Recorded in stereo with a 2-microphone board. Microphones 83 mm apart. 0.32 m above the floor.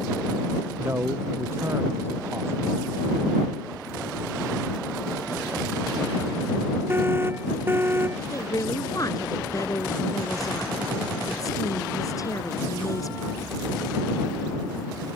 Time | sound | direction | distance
0.8 | a man speaking | 30° right (ahead or behind) | ?
6.9 | an alarm | 30° right (ahead or behind) | ?
8.3 | a woman speaking | 45° left (ahead or behind) | ?